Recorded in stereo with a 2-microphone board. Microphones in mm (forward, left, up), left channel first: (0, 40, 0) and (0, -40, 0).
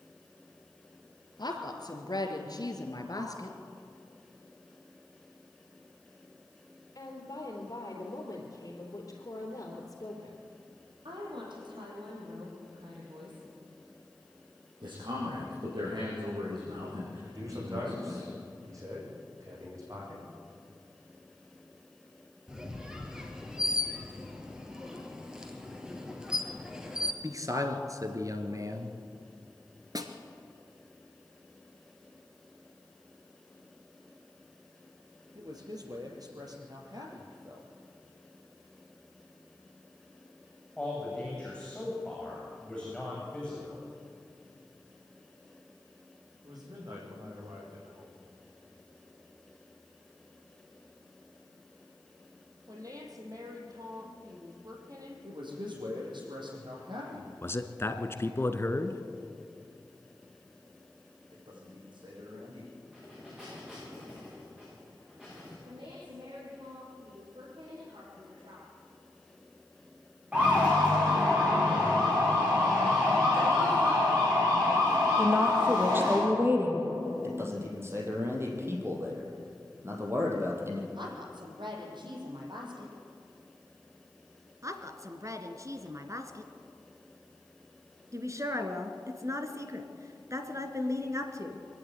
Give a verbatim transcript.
I've got some bread and cheese in my basket. And by and by the moment came of which Coronel had spoken. I want to tie one room, kind voice. His comrades put their hands over his mouth and do sometimes, he said, tapping his pocket. Be silent, said the young man. It was his way of expressing how happy he felt. All the danger so far was non-physical. It was midnight when I arrived at home. When Nancy married Tom, he was working it. It was his way of expressing how happy. Was it that which people had heard? Not a word about any. I've got some bread and cheese in my basket. I've got some bread and cheese in my basket. To be sure I will. It's not a secret. That's what I've been leading up to.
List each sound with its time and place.
1.4 s a woman speaking: 60° left (ahead or behind), 3 m; by 3.6 s 50° left (ahead or behind), 2.5 m
7.0 s a woman speaking: 50° left (ahead or behind), 3.5 m
11.1 s a woman speaking: 75° right (ahead or behind), 6 m
14.8 s a man speaking: 75° right (ahead or behind), 6 m
17.2 s a man speaking: 45° right (ahead or behind), 8.5 m
22.5 s a squeak: 10° right (ahead or behind), 2 m
27.2 s a man speaking: 45° right (ahead or behind), 2 m
29.9 s a snare drum: 50° right (ahead or behind), 1.6 m
35.4 s a man speaking: 50° right (ahead or behind), 3.5 m
40.8 s a man speaking: 5° left (ahead or behind), 7.5 m
46.4 s a man speaking: 55° right (ahead or behind), 7 m
52.7 s a woman speaking: 45° right (ahead or behind), 4 m
55.2 s a man speaking: 75° right (ahead or behind), 6.5 m
57.4 s a man speaking: 30° left (ahead or behind), 1.3 m
61.3 s a man speaking: 75° right (ahead or behind), 8.5 m
62.8 s breathing: 10° right (ahead or behind), 10 m
65.6 s a woman speaking: 80° right, 6 m
70.3 s a siren: 15° right (ahead or behind), 9 m; by 76.2 s 35° right (ahead or behind), 11 m
75.2 s a woman speaking: 25° right (ahead or behind), 3.5 m
77.2 s a man speaking: 30° right (ahead or behind), 4 m
81.0 s a woman speaking: 70° right (ahead or behind), 5 m
84.6 s a woman speaking: 40° right (ahead or behind), 1.7 m
88.1 s a woman speaking: 40° right (ahead or behind), 2.0 m